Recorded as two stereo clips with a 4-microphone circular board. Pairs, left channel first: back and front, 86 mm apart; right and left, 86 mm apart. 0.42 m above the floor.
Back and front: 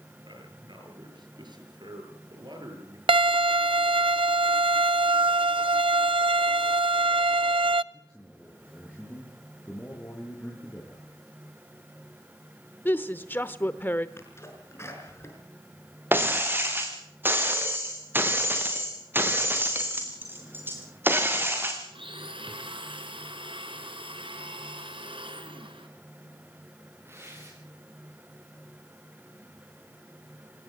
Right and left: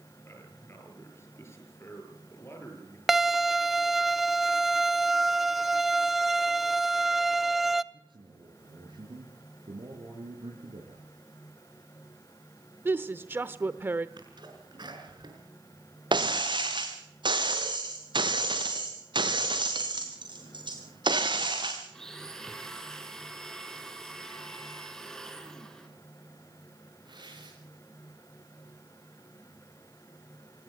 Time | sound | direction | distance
0.2 | a man speaking | 30° right | 7 m
3.1 | a violin | 5° left | 0.5 m
7.9 | a man speaking | 100° left | 6.5 m
12.8 | a woman speaking | 135° left | 0.8 m
14.2 | a sneeze | 120° left | 5.5 m
16.1 | breaking glass | 65° left | 5 m
21.9 | a blender | 5° right | 3.5 m
27.1 | tearing paper | 60° left | 8 m